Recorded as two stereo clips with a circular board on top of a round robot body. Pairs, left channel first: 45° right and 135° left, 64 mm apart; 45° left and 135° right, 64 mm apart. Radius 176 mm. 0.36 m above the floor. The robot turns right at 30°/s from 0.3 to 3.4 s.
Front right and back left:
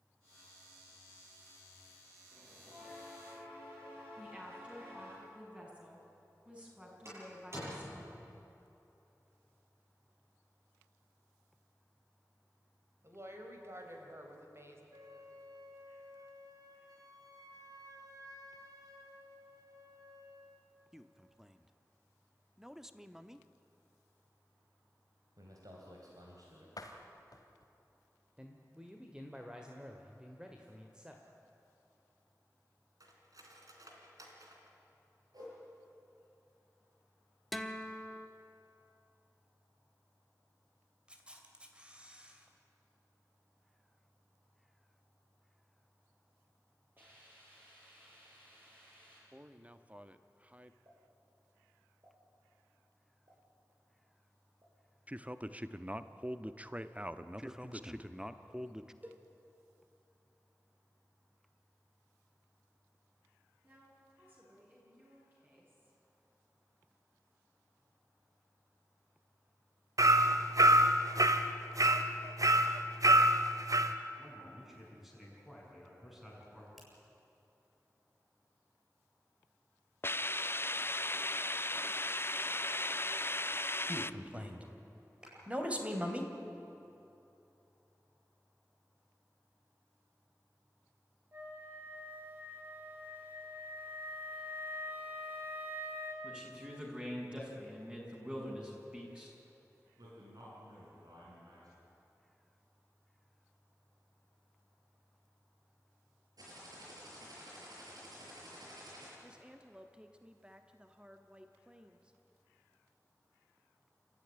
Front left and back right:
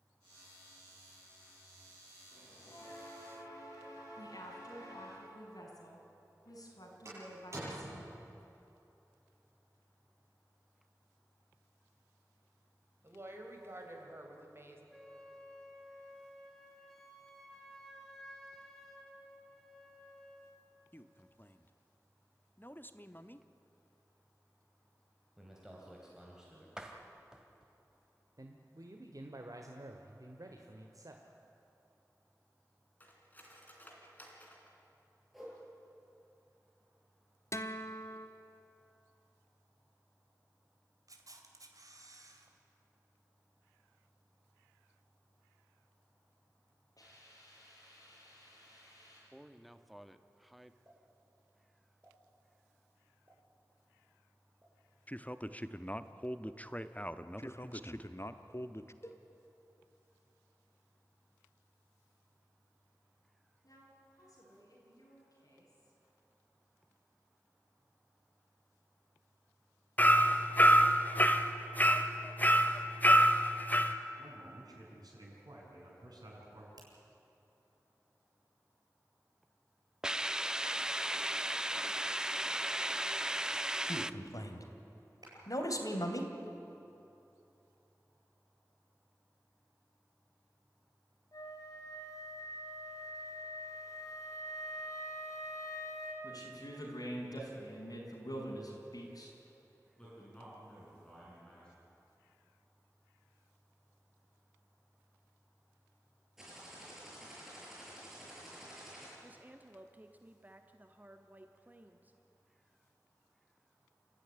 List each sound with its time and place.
2.3 s a bell: 50° left, 7.5 m; by 5.2 s 80° left, 7.5 m
4.2 s a woman speaking: 65° left, 6 m
7.0 s a door slam: straight behind, 9.5 m
13.0 s a woman speaking: straight behind, 3.5 m
14.9 s a flute: 130° left, 3 m
20.9 s a man speaking: 60° left, 1.2 m
25.4 s a man speaking: 145° left, 3.5 m
26.8 s a door slam: 55° right, 2 m
28.4 s a man speaking: 150° right, 1.7 m
33.0 s cutlery clinking: 110° left, 3 m
35.3 s a whoosh: 135° left, 8 m
37.5 s a guitar: 45° left, 1.8 m
41.1 s a camera shutter: 150° right, 2.5 m
47.0 s a hiss: 75° left, 7 m
49.3 s a man speaking: 135° left, 1.2 m
50.9 s a pop: 165° left, 6.5 m
55.1 s a man speaking: 90° left, 1.0 m
57.4 s a man speaking: 60° left, 1.0 m
59.0 s a cowbell: 80° left, 2.5 m
63.6 s a woman speaking: 75° left, 8.5 m
70.0 s hammering: 110° left, 1.3 m
74.2 s a man speaking: 140° right, 6.5 m
76.8 s a finger snap: 135° right, 7.5 m
80.0 s a hiss: 60° right, 0.7 m
83.9 s a man speaking: 65° left, 2.5 m
85.2 s a clap: 150° right, 9.5 m
91.3 s a flute: 75° left, 3.5 m
96.2 s a man speaking: 60° left, 6 m
100.0 s a man speaking: 120° left, 6.5 m
106.4 s typing on a keyboard: 140° left, 7.5 m
109.2 s a woman speaking: 165° right, 1.3 m